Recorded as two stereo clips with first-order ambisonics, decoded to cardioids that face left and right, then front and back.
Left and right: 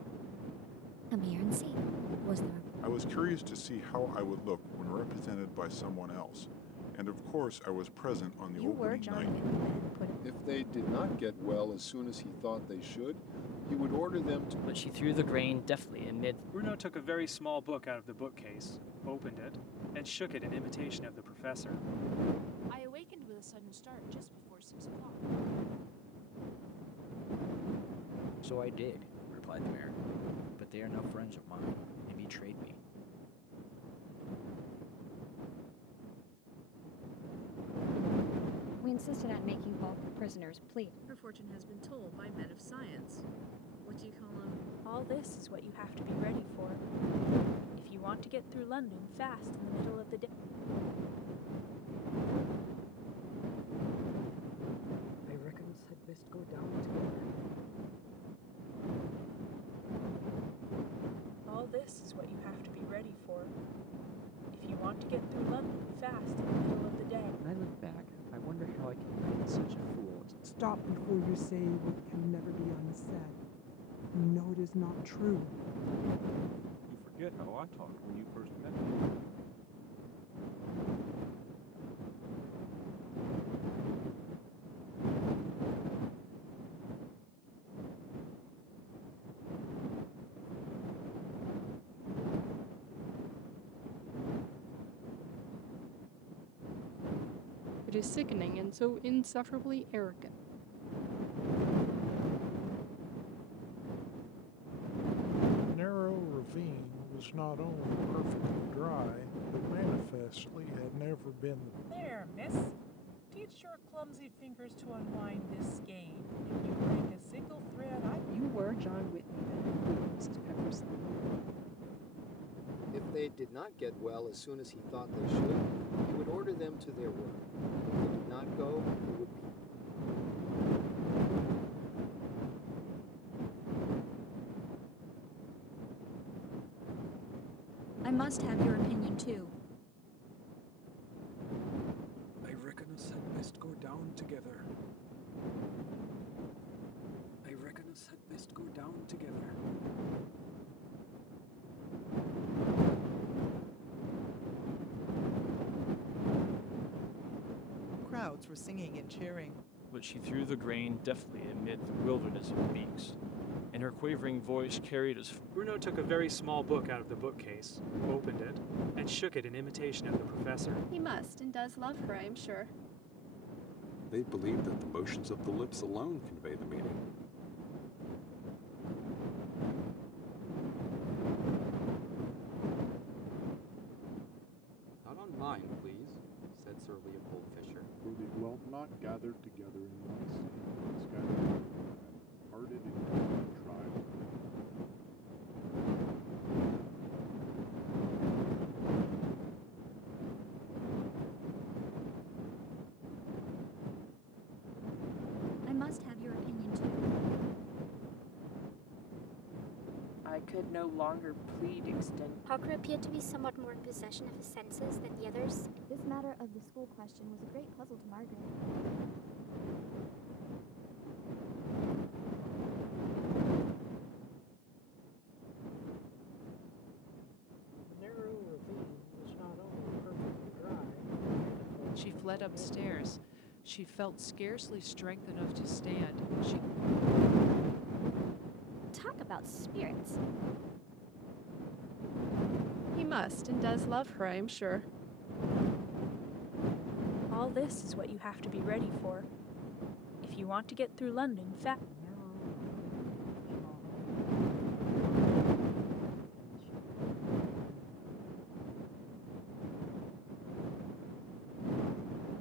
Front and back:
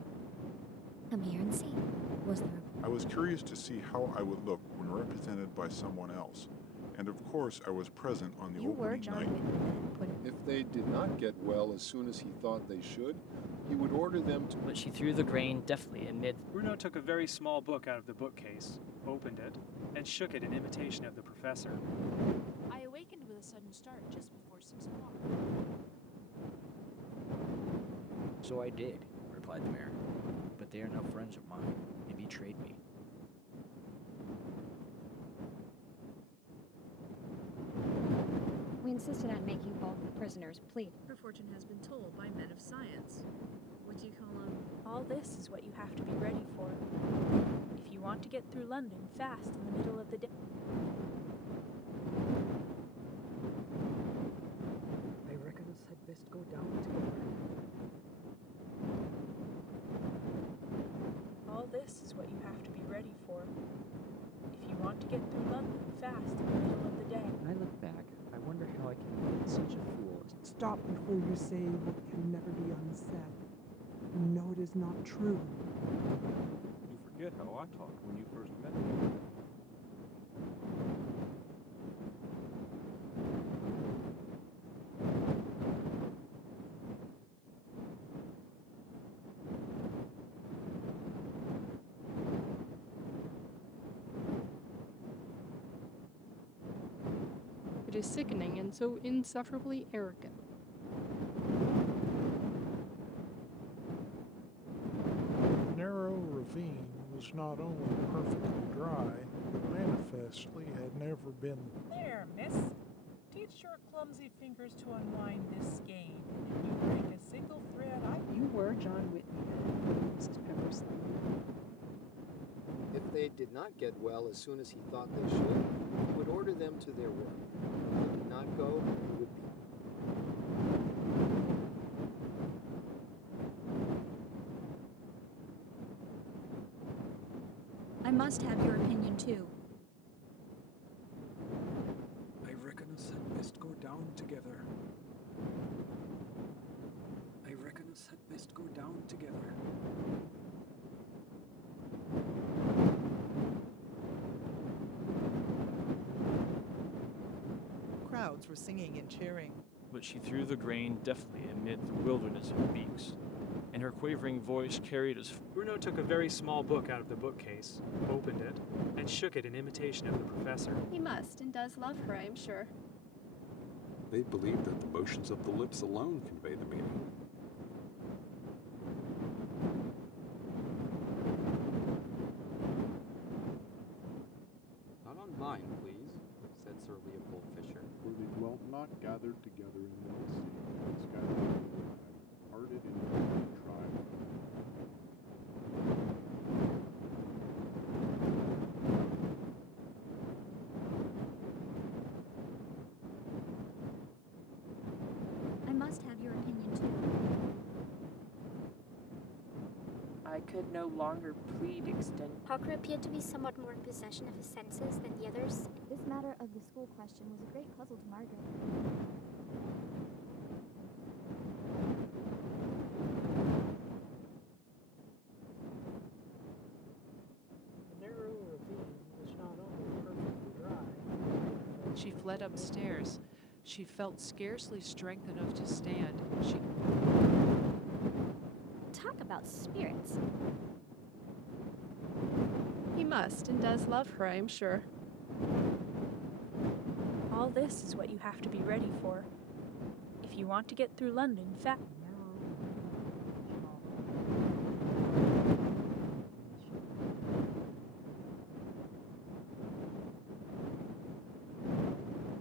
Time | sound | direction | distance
1.1 | a woman speaking | 115° right | ?
2.8 | a man speaking | 55° left | ?
8.6 | a woman speaking | 100° left | ?
10.2 | a man speaking | 150° left | ?
14.7 | a man speaking | 60° left | ?
16.5 | a man speaking | 25° left | ?
22.7 | a woman speaking | 65° right | ?
28.4 | a man speaking | 100° left | ?
38.8 | a woman speaking | 75° left | ?
41.1 | a woman speaking | 155° right | ?
44.9 | a woman speaking | 80° left | ?
55.3 | a woman speaking | 110° left | ?
61.5 | a woman speaking | 80° right | ?
67.4 | a man speaking | 145° right | ?
70.4 | a woman speaking | 100° left | ?
76.9 | a man speaking | 75° right | ?
97.9 | a woman speaking | 85° right | ?
105.6 | a man speaking | 85° left | ?
111.9 | a woman speaking | 5° right | ?
118.3 | a woman speaking | 10° right | ?
122.9 | a man speaking | 20° left | ?
138.0 | a woman speaking | 165° left | ?
142.4 | a woman speaking | 55° right | ?
147.4 | a woman speaking | 125° left | ?
158.1 | a woman speaking | 175° left | ?
159.9 | a man speaking | 55° left | ?
165.6 | a man speaking | 40° right | ?
170.9 | a woman speaking | 50° right | ?
174.1 | a man speaking | 25° left | ?
185.0 | a man speaking | 75° right | ?
188.0 | a man speaking | 20° right | ?
205.7 | a woman speaking | 20° right | ?
210.2 | a woman speaking | 100° left | ?
212.5 | a woman speaking | 60° right | ?
215.9 | a woman speaking | 125° right | ?
227.9 | a man speaking | 80° left | ?
232.0 | a woman speaking | 100° left | ?
238.9 | a woman speaking | 150° right | ?
243.0 | a woman speaking | 160° right | ?
247.3 | a woman speaking | 155° left | ?
251.9 | a man speaking | 155° left | ?